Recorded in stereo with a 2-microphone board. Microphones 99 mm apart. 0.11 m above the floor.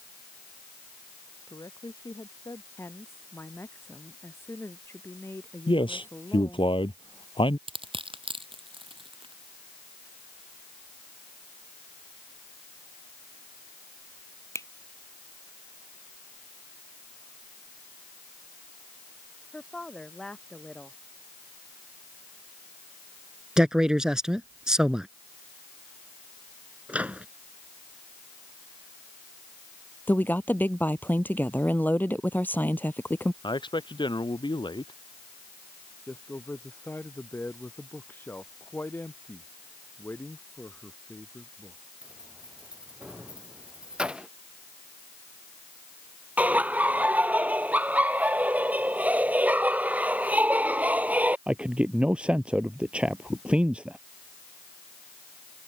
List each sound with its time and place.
1.5 s a woman speaking: 40° left (ahead or behind)
2.8 s a woman speaking: 25° left (ahead or behind)
5.7 s a man speaking: 60° left (ahead or behind)
7.7 s crushing: 60° right (ahead or behind)
14.6 s a finger snap: 30° left (ahead or behind)
19.5 s a woman speaking: 5° left (ahead or behind)
23.6 s a man speaking: 5° right (ahead or behind)
26.9 s a microwave: 15° right (ahead or behind)
30.1 s a woman speaking: 15° left (ahead or behind)
33.4 s a man speaking: 50° left (ahead or behind)
36.1 s a man speaking: 20° left (ahead or behind)
42.0 s keys jangling: 10° right (ahead or behind)
46.4 s laughter: 15° right (ahead or behind)
51.5 s a man speaking: 10° right (ahead or behind)